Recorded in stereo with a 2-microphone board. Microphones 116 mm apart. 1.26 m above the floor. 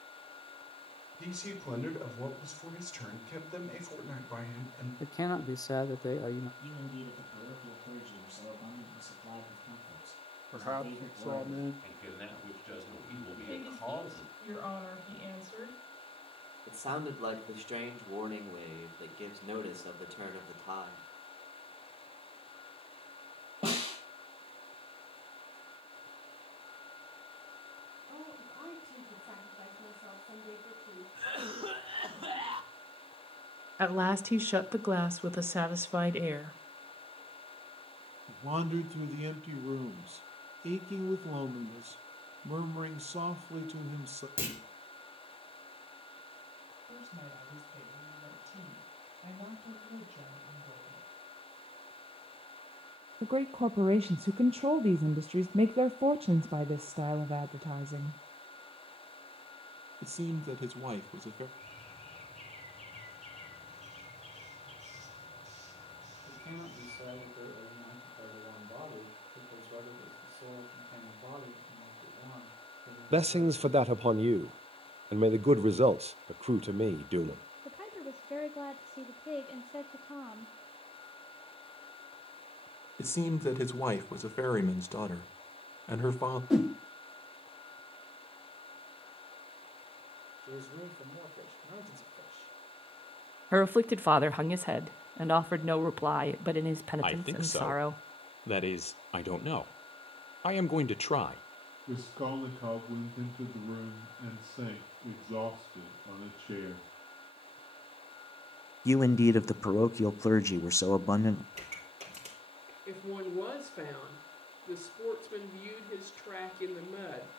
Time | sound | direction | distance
1.2 | a man speaking | 10° right (ahead or behind) | 6 m
5.0 | a man speaking | 35° left (ahead or behind) | 0.7 m
6.6 | a man speaking | 65° right (ahead or behind) | 9.5 m
10.5 | a man speaking | 30° right (ahead or behind) | 1.3 m
11.8 | a man speaking | centre (ahead or behind) | 6.5 m
13.3 | a woman speaking | 10° right (ahead or behind) | 7 m
16.7 | a man speaking | 65° right (ahead or behind) | 3.5 m
23.6 | a snare drum | 55° right (ahead or behind) | 8.5 m
28.1 | a woman speaking | 40° right (ahead or behind) | 6.5 m
31.1 | a cough | 50° right (ahead or behind) | 1.8 m
33.8 | a woman speaking | 20° right (ahead or behind) | 1.2 m
38.3 | a man speaking | 65° right (ahead or behind) | 1.3 m
44.4 | a clunk | 20° right (ahead or behind) | 4 m
46.9 | a woman speaking | 80° right | 8 m
53.2 | a woman speaking | 60° right (ahead or behind) | 0.6 m
60.0 | a man speaking | 65° right (ahead or behind) | 1.4 m
61.6 | a bird | 85° right | 4 m
66.3 | a man speaking | 65° right (ahead or behind) | 6 m
73.1 | a man speaking | 65° right (ahead or behind) | 0.5 m
77.7 | a woman speaking | 10° right (ahead or behind) | 1.4 m
83.0 | a man speaking | 20° left (ahead or behind) | 1.3 m
86.5 | a whoosh | 5° right (ahead or behind) | 1.1 m
90.4 | a man speaking | 70° right (ahead or behind) | 3 m
93.5 | a woman speaking | 15° right (ahead or behind) | 0.6 m
97.0 | a man speaking | 65° left (ahead or behind) | 0.6 m
101.9 | a man speaking | 50° right (ahead or behind) | 2.0 m
108.8 | a man speaking | 25° left (ahead or behind) | 0.5 m
111.5 | a pop | 75° right (ahead or behind) | 4 m
112.9 | a woman speaking | 15° left (ahead or behind) | 3.5 m